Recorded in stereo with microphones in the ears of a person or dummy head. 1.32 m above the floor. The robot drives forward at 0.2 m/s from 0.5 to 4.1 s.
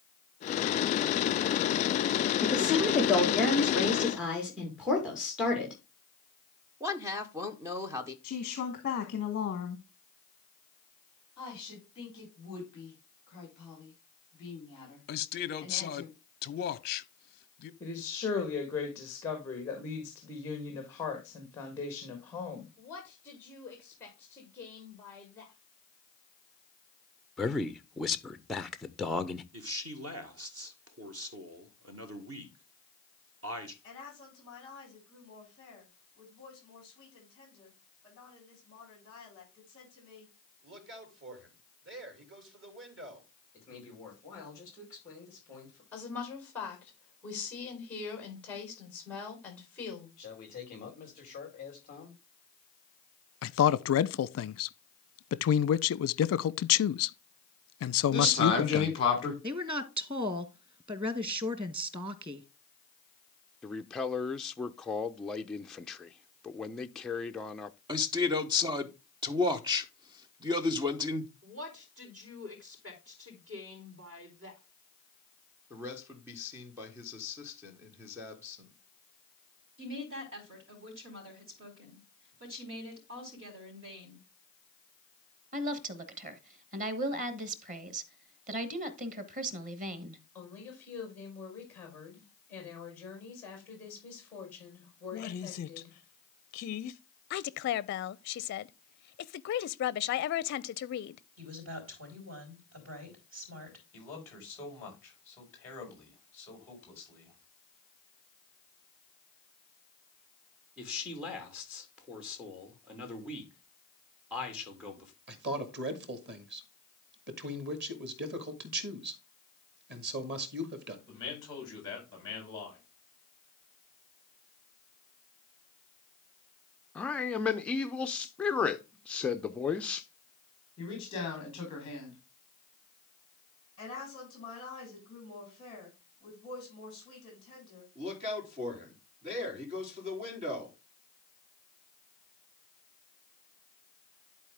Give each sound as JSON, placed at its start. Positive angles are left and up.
{"t": 2.4, "sound": "a woman speaking", "side_deg": 0, "distance_m": 1.5}
{"t": 6.8, "sound": "a woman speaking", "side_deg": -10, "distance_m": 1.0}
{"t": 8.2, "sound": "a woman speaking", "side_deg": 50, "distance_m": 1.2}
{"t": 11.4, "sound": "a woman speaking", "side_deg": 25, "distance_m": 4.0}
{"t": 15.1, "sound": "a man speaking", "side_deg": 45, "distance_m": 0.7}
{"t": 17.8, "sound": "a woman speaking", "side_deg": 20, "distance_m": 1.6}
{"t": 22.8, "sound": "a woman speaking", "side_deg": 15, "distance_m": 1.7}
{"t": 27.4, "sound": "a man speaking", "side_deg": 0, "distance_m": 0.5}
{"t": 29.5, "sound": "a man speaking", "side_deg": -75, "distance_m": 1.7}
{"t": 33.8, "sound": "a woman speaking", "side_deg": 30, "distance_m": 7.0}
{"t": 40.6, "sound": "a man speaking", "side_deg": -75, "distance_m": 3.0}
{"t": 43.5, "sound": "a man speaking", "side_deg": 20, "distance_m": 5.0}
{"t": 45.9, "sound": "a woman speaking", "side_deg": 10, "distance_m": 4.0}
{"t": 50.2, "sound": "a man speaking", "side_deg": 50, "distance_m": 7.5}
{"t": 53.4, "sound": "a man speaking", "side_deg": 70, "distance_m": 0.6}
{"t": 58.1, "sound": "a man speaking", "side_deg": 35, "distance_m": 4.5}
{"t": 59.4, "sound": "a woman speaking", "side_deg": -30, "distance_m": 1.1}
{"t": 63.6, "sound": "a man speaking", "side_deg": 5, "distance_m": 0.5}
{"t": 67.9, "sound": "a man speaking", "side_deg": -20, "distance_m": 0.9}
{"t": 71.4, "sound": "a woman speaking", "side_deg": -80, "distance_m": 4.0}
{"t": 75.7, "sound": "a man speaking", "side_deg": -10, "distance_m": 1.4}
{"t": 79.8, "sound": "a woman speaking", "side_deg": -70, "distance_m": 4.0}
{"t": 85.5, "sound": "a woman speaking", "side_deg": -45, "distance_m": 1.2}
{"t": 90.3, "sound": "a woman speaking", "side_deg": 10, "distance_m": 5.0}
{"t": 95.1, "sound": "a woman speaking", "side_deg": 50, "distance_m": 0.6}
{"t": 97.3, "sound": "a woman speaking", "side_deg": 60, "distance_m": 0.5}
{"t": 101.4, "sound": "a woman speaking", "side_deg": -80, "distance_m": 4.5}
{"t": 103.9, "sound": "a man speaking", "side_deg": 15, "distance_m": 6.0}
{"t": 110.8, "sound": "a man speaking", "side_deg": -5, "distance_m": 2.5}
{"t": 115.3, "sound": "a man speaking", "side_deg": -60, "distance_m": 1.9}
{"t": 121.1, "sound": "a man speaking", "side_deg": 25, "distance_m": 6.0}
{"t": 127.0, "sound": "a man speaking", "side_deg": 10, "distance_m": 0.5}
{"t": 130.8, "sound": "a man speaking", "side_deg": 30, "distance_m": 4.0}
{"t": 133.8, "sound": "a woman speaking", "side_deg": 30, "distance_m": 8.0}
{"t": 137.9, "sound": "a man speaking", "side_deg": -35, "distance_m": 3.5}